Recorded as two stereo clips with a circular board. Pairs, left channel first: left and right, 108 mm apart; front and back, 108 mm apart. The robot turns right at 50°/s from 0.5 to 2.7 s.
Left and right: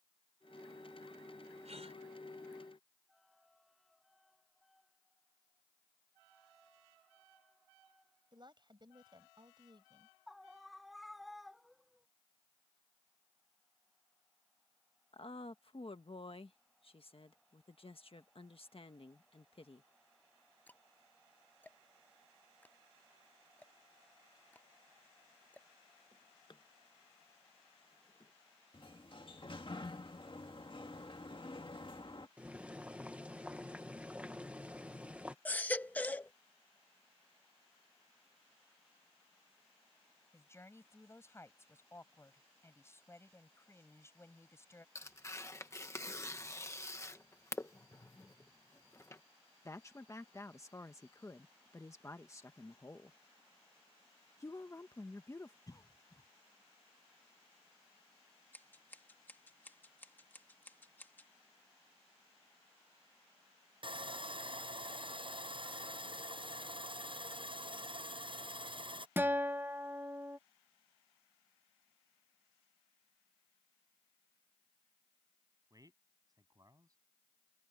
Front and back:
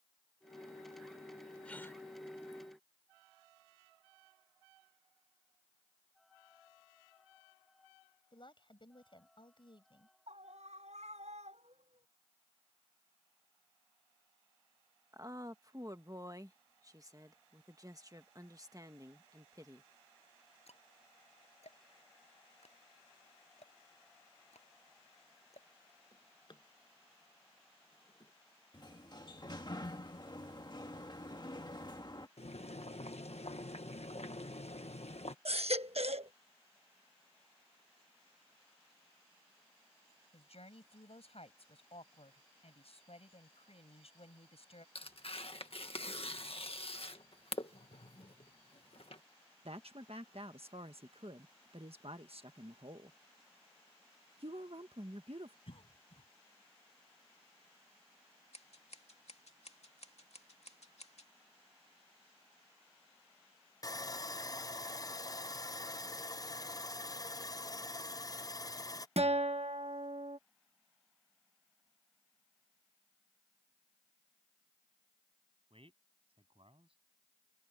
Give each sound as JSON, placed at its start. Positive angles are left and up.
{"t": 1.6, "sound": "a gasp", "azimuth_deg": -80}
{"t": 8.3, "sound": "a woman speaking", "azimuth_deg": -40}
{"t": 10.3, "sound": "a scream", "azimuth_deg": 180}
{"t": 15.1, "sound": "a woman speaking", "azimuth_deg": 125}
{"t": 20.7, "sound": "ticking", "azimuth_deg": 15}
{"t": 26.1, "sound": "a drawer", "azimuth_deg": 45}
{"t": 28.7, "sound": "a sliding door", "azimuth_deg": 50}
{"t": 32.4, "sound": "boiling", "azimuth_deg": -10}
{"t": 35.5, "sound": "a baby crying", "azimuth_deg": 165}
{"t": 40.3, "sound": "a woman speaking", "azimuth_deg": 25}
{"t": 45.0, "sound": "tearing paper", "azimuth_deg": 25}
{"t": 49.6, "sound": "a woman speaking", "azimuth_deg": 155}
{"t": 55.7, "sound": "a cough", "azimuth_deg": 35}
{"t": 58.5, "sound": "scissors", "azimuth_deg": 15}
{"t": 63.8, "sound": "sawing", "azimuth_deg": -55}
{"t": 69.2, "sound": "a guitar", "azimuth_deg": -160}
{"t": 75.7, "sound": "a man speaking", "azimuth_deg": -145}